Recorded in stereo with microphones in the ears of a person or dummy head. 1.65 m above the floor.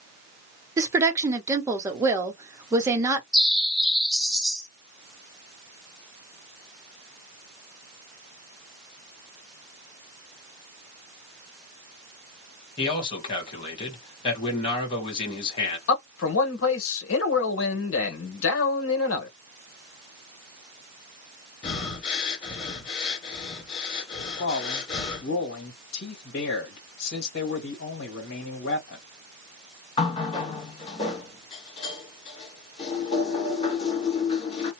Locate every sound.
0.8 s a woman speaking: 20° right (ahead or behind), 0.9 m
3.3 s a bird: 5° right (ahead or behind), 0.6 m
12.8 s a man speaking: 30° left (ahead or behind), 2.0 m
15.9 s a man speaking: 75° left (ahead or behind), 1.3 m
21.6 s breathing: 30° left (ahead or behind), 1.6 m
24.4 s a man speaking: 60° left (ahead or behind), 2.0 m
30.0 s a running tap: 30° left (ahead or behind), 1.5 m